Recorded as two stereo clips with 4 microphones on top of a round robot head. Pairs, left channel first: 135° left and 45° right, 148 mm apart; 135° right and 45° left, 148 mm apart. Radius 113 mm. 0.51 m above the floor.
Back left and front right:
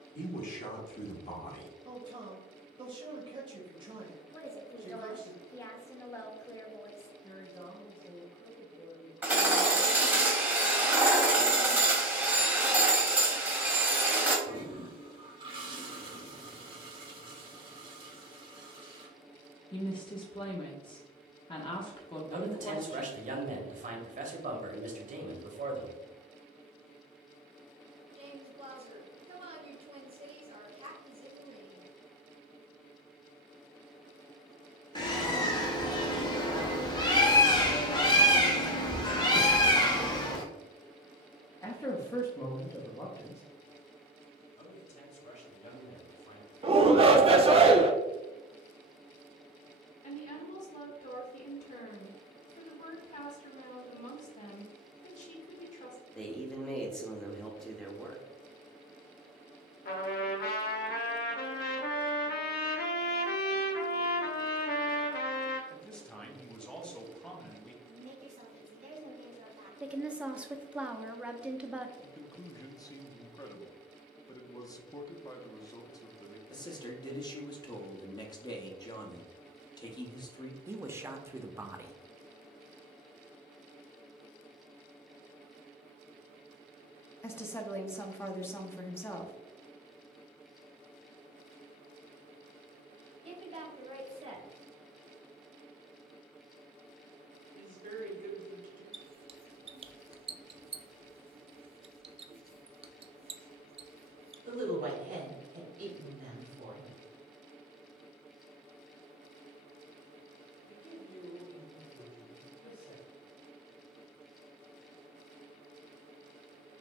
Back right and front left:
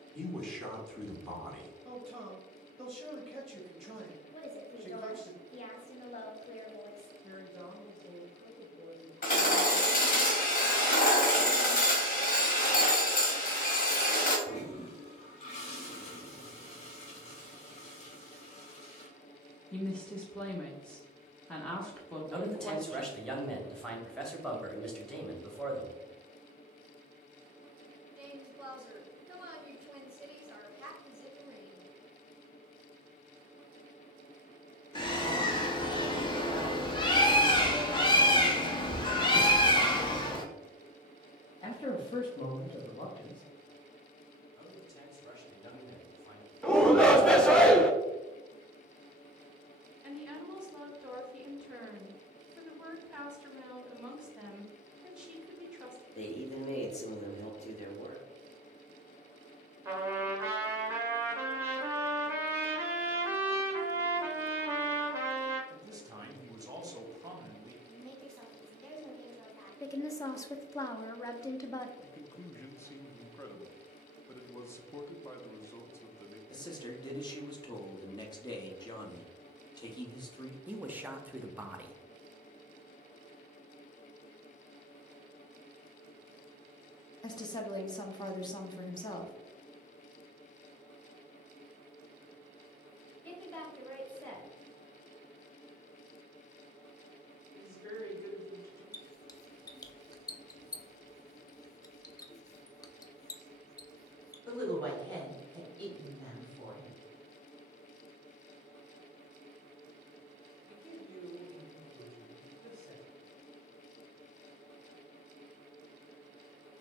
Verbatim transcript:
He was shot through the body. Oh, Tom, they'll surely catch you if you try it. What is it, please, George? He asked in a low, clear voice. Harry Donald is a crooked boy. He missed his playmates and asked for Logan the Tenth rushed the young men to find Professor Bumper and Mister Damon before them. James Blauser, come on, you Twin Cities, our captain's in the lead. After a first moment of reluctance, Logan the Tenth rushed the young men to find Who goes this way? Amongst them, that she could be trusted. They even made some of them help do their work. At this time, he was also prominently. Make yourself easy. There's no danger of that. Thicken the sauce with flour rubbed into butter. The conclusion seemed incredible, but it was supported by the results of the next. The sister did as she was told, and next day, Johnny, taking his three, he was shot through the body. As to settling some farther sum for himself. Give me back the right set. It's very good. The little white hen had eaten them for him. I give you a conclusion. Listen.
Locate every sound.
0.1 s a man speaking: 140° left, 1.3 m
1.9 s a man speaking: 40° right, 1.2 m
4.3 s a woman speaking: 160° right, 1.1 m
7.2 s a woman speaking: 150° left, 1.4 m
9.2 s hammering: 125° right, 1.3 m
14.5 s a toilet flushing: 100° right, 1.6 m
19.7 s a woman speaking: 150° left, 0.9 m
22.3 s a man speaking: 45° right, 1.2 m
28.2 s a woman speaking: 30° right, 1.6 m
35.0 s a bird: straight behind, 0.9 m
41.6 s a man speaking: 170° right, 0.8 m
44.6 s a man speaking: 160° left, 1.8 m
46.6 s a shout: 50° right, 0.8 m
50.0 s a woman speaking: 130° left, 1.4 m
56.1 s a man speaking: 140° right, 1.1 m
59.9 s a trumpet: 120° left, 1.0 m
65.7 s a man speaking: 55° left, 1.0 m
67.8 s a woman speaking: 50° right, 1.8 m
69.8 s a woman speaking: 115° right, 0.7 m
72.0 s a man speaking: 175° left, 0.7 m
76.5 s a man speaking: straight behind, 0.9 m
80.7 s a man speaking: 10° right, 0.7 m
87.2 s a woman speaking: 165° right, 0.8 m
93.2 s a woman speaking: 60° right, 1.6 m
97.5 s a woman speaking: 65° right, 1.8 m
98.9 s a squeak: 80° right, 0.5 m
104.5 s a woman speaking: 55° right, 1.6 m
110.7 s a man speaking: 120° left, 1.9 m